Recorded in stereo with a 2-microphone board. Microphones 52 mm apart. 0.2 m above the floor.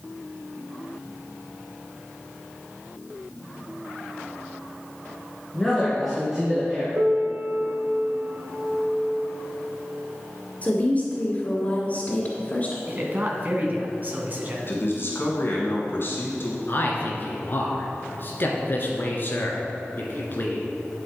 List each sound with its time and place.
5.5 s a man speaking: 10° left (ahead or behind), 3 m; by 6.8 s 20° right (ahead or behind), 3.5 m
7.0 s a piano: 60° right (ahead or behind), 2.0 m
10.6 s a woman speaking: 30° left (ahead or behind), 1.9 m
12.9 s a man speaking: 35° right (ahead or behind), 1.8 m
14.7 s a man speaking: 50° left (ahead or behind), 2.0 m
16.7 s a man speaking: 45° left (ahead or behind), 2.5 m